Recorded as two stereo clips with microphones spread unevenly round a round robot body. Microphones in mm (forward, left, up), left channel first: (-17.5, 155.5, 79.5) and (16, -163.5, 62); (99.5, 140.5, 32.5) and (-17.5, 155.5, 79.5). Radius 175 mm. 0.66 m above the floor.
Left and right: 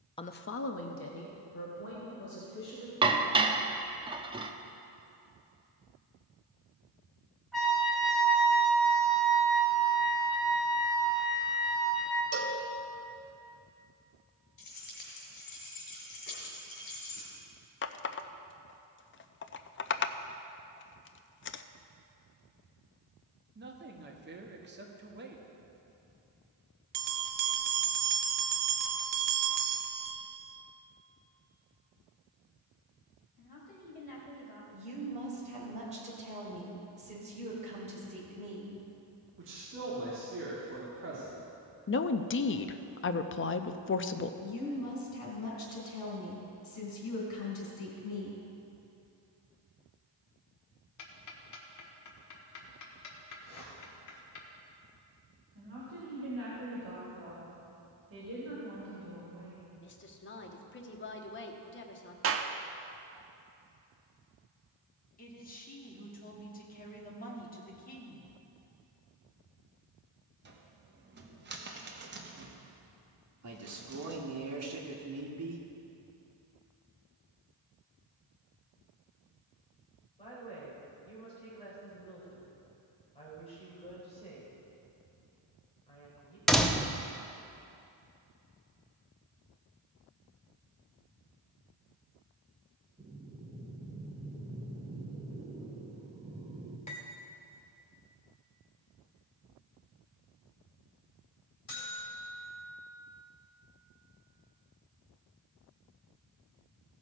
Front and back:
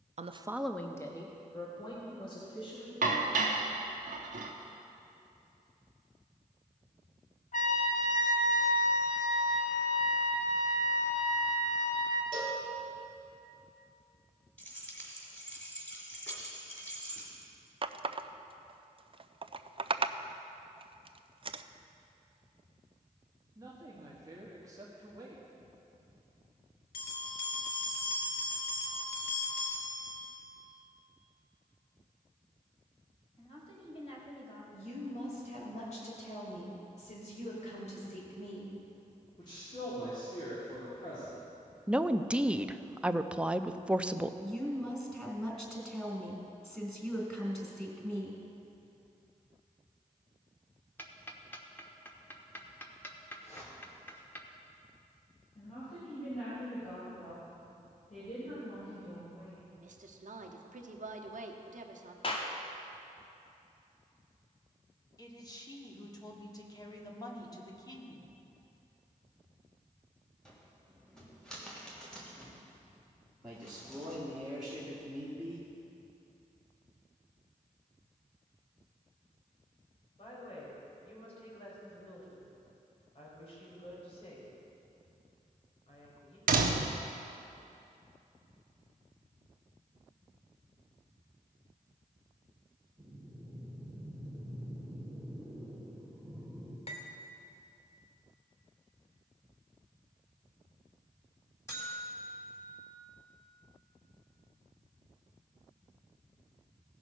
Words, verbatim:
On the following day, her appointment was officially Nothing, I fear, except to wait. You must have much to tell me, since you have come to seek me. Which still, my sire, for the present. No, indeed, I replied with forcible. You must have much to tell me, since you have come to seek me. And often even after they got far, they did not want to go away. Mister Slide is pretty wide awake, whatever son. It is she who told me to carry the money to the king. By destroying the airship if need be? By the way, you must take lessons in military. I wish you learn to say, I am Yi.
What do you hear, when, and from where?
0.2 s a woman speaking: 165° left, 0.6 m; by 2.9 s 40° left, 4 m
3.0 s dishes clattering: 155° right, 0.7 m
7.5 s a trumpet: 10° left, 1.5 m
12.3 s a cowbell: 115° right, 1.2 m
14.6 s keys jangling: 70° left, 4.5 m
17.8 s a running tap: 115° left, 0.5 m
23.6 s a man speaking: 110° right, 1.3 m
26.9 s a bell: 55° right, 0.5 m
33.4 s a woman speaking: 30° left, 3.5 m
34.7 s a woman speaking: 15° right, 3 m
39.4 s a man speaking: 40° right, 1.6 m
41.9 s a woman speaking: 65° left, 0.6 m
44.4 s a woman speaking: 75° left, 3.5 m
51.0 s ticking: 65° left, 1.3 m
53.4 s a whoosh: 25° left, 3 m
55.5 s a woman speaking: 35° right, 3 m
59.8 s a woman speaking: 150° left, 1.2 m
62.2 s a clap: 35° right, 0.7 m
65.2 s a man speaking: 35° left, 1.7 m
70.5 s a cupboard door: 55° right, 1.4 m
73.4 s a man speaking: 85° right, 1.6 m
80.2 s a woman speaking: 25° left, 4 m
86.5 s a door slam: 175° right, 0.5 m
93.0 s breathing: 65° right, 1.1 m
96.9 s cutlery clinking: 25° left, 1.2 m
101.7 s a buzzer: 60° left, 4 m